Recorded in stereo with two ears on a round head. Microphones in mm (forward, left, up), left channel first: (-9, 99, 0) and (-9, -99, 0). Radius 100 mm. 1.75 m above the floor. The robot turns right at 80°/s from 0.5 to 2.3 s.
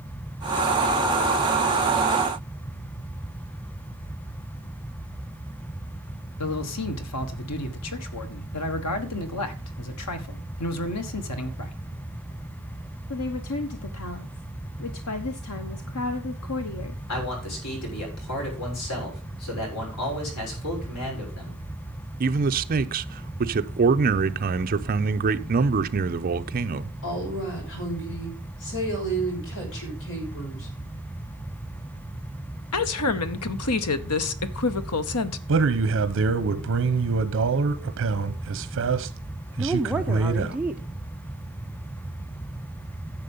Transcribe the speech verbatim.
The little seemed to fall to the duty of the churchwarden that I regarded the neglect as a trifle, and was remiss in setting it right. So they returned to the palace, which by this time was crowded with courtiers. I want the ski to be a part of oneself, so that one always has full command of them. Even the snakes, which at ordinary times are found in great numbers near the volcano. All right, Hungry, sail in and cut your capers. As Herman completed this equivocal sentence, butter you have there would bring you a dollar a pound as fast as no you could weigh it out. Indeed.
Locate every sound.
6.4 s a man speaking: 90° left, 1.6 m
13.1 s a woman speaking: 75° left (ahead or behind), 1.0 m
17.1 s a man speaking: 80° left, 6.5 m
22.2 s a man speaking: 40° right (ahead or behind), 0.7 m
27.0 s a woman speaking: 60° left (ahead or behind), 6 m
32.7 s a woman speaking: 75° left (ahead or behind), 1.0 m
35.5 s a man speaking: 65° right (ahead or behind), 0.9 m
39.6 s a woman speaking: 5° right (ahead or behind), 0.7 m